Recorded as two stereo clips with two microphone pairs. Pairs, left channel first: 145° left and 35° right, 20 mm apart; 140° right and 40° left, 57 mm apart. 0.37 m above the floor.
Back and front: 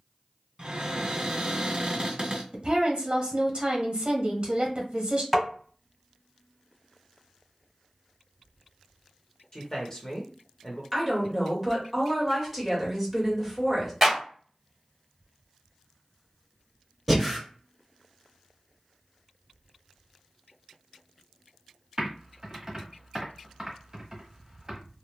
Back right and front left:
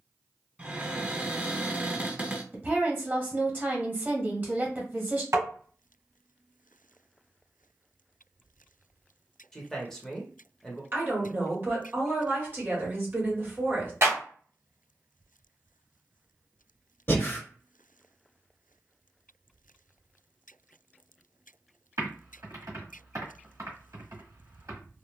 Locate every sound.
0.6 s a cupboard door: 15° right, 1.8 m
2.5 s a woman speaking: 10° right, 1.5 m
5.3 s tapping: 60° left, 1.4 m
9.5 s a man speaking: 145° left, 1.0 m
10.9 s a woman speaking: 50° left, 1.5 m
14.0 s a clap: 45° left, 1.7 m
17.1 s breathing: 120° right, 1.7 m
22.0 s typing on a keyboard: 30° left, 1.4 m